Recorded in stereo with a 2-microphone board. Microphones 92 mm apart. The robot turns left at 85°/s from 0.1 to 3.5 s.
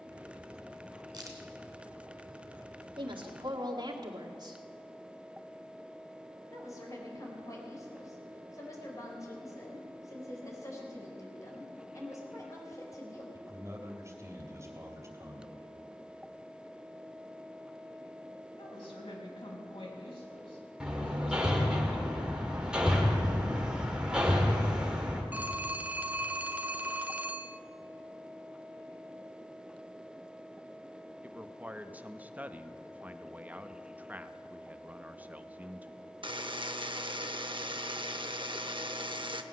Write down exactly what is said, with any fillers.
They must have quarreled afterwards. Palliser had become quite useless, so Mister Bonteen said, since his necessity to do them, and was quite unfit to deal with them. I'm not understanding his father's conduct. Palliser had become quite useless. It required some study to find a way out of the trap we had run ourselves into.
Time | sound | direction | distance
1.1 | a crack | 50° right (ahead or behind) | 2 m
3.0 | a woman speaking | 75° right | 1.8 m
6.5 | a woman speaking | 35° left (ahead or behind) | 4 m
13.3 | a man speaking | 30° right (ahead or behind) | 3 m
18.6 | a woman speaking | 80° left | 4.5 m
20.8 | hammering | 10° right (ahead or behind) | 2.5 m
25.3 | a phone ringing | 15° right (ahead or behind) | 0.8 m
31.2 | a man speaking | 15° right (ahead or behind) | 0.6 m
36.2 | a buzzer | 65° right (ahead or behind) | 0.7 m